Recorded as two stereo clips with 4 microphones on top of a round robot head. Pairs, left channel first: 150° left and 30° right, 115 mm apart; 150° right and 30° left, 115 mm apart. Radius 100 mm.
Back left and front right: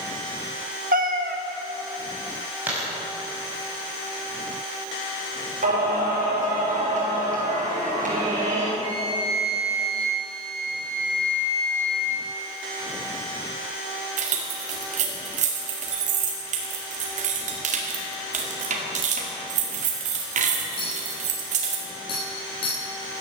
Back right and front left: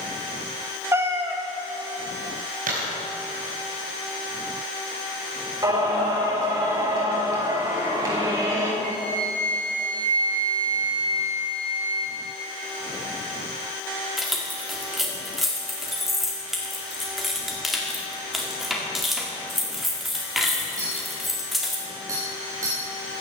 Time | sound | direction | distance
0.9 | a cat meowing | 35° right | 0.9 m
2.7 | a dropped coin | 45° left | 5 m
5.6 | singing | 30° right | 6.5 m
8.8 | a flute | 25° left | 4 m
14.2 | keys jangling | 55° right | 2 m
20.8 | a clink | 95° left | 6.5 m